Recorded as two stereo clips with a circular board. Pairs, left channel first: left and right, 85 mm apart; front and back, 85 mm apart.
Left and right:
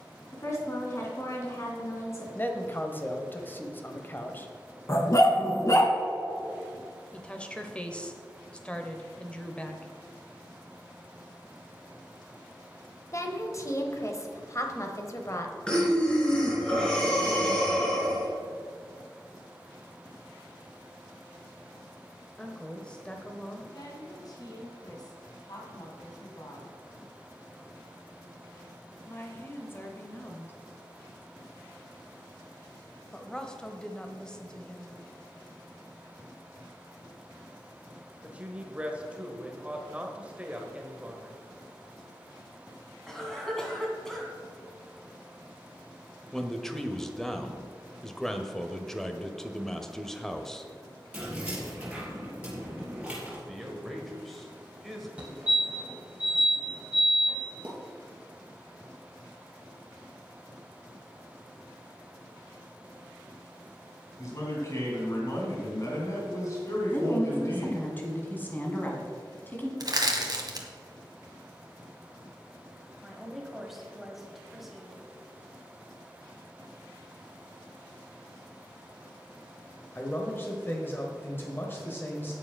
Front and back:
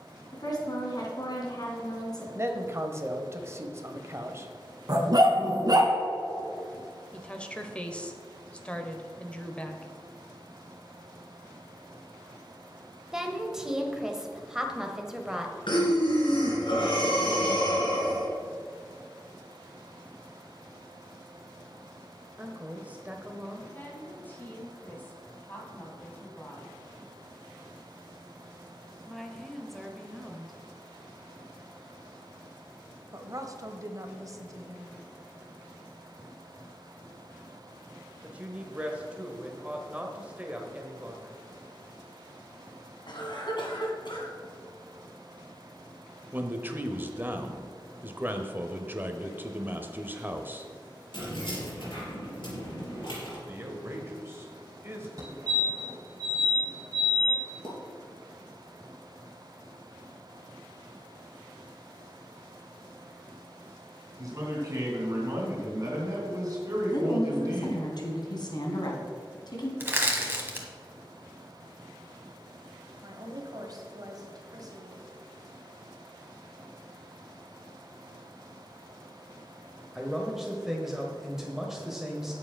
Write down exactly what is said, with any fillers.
The first one we had four and a half million citizens. Ned and Conseil took seats on the couch. He touched her face, started, and drew back. Then her tea and crisp hot muffins were brought. Uncle stuck a long head in the tea and crisp hot muffins were brought. My hands are benumbed. But Rostov did not listen to him. But you need rest too, and ought not to stay up any longer. When the tree was down, his grandfather dragged it to the master's house. The outrageous is His mother came and reminded him that Annette was very old indeed. To stand erect. To keep my only course was to proceed. I rummaged the things up into much the same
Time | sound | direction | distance
0.3 | a woman speaking | 35° left | 3 m
2.4 | a man speaking | 140° left | 1.1 m
4.9 | a dog barking | 140° left | 1.4 m
7.1 | a woman speaking | 45° left | 0.9 m
13.1 | a woman speaking | 100° left | 1.2 m
15.7 | breathing | 10° left | 3 m
22.4 | a woman speaking | 145° left | 1.0 m
23.7 | a woman speaking | 65° left | 2.5 m
29.1 | a woman speaking | 90° left | 1.0 m
33.1 | a woman speaking | 165° left | 1.1 m
38.2 | a woman speaking | 135° right | 1.3 m
43.1 | a cough | 5° left | 2.5 m
46.3 | a man speaking | 170° left | 0.9 m
51.1 | keys jangling | 15° right | 4 m
53.5 | a man speaking | 175° left | 1.5 m
55.2 | a fire alarm | 160° right | 3 m
57.6 | a pop | 15° right | 3.5 m
64.2 | a man speaking | 140° left | 3.5 m
66.9 | a woman speaking | 25° left | 2 m
69.8 | crushing | 120° right | 1.5 m
73.0 | a woman speaking | 175° right | 1.6 m
80.0 | a man speaking | 100° left | 1.3 m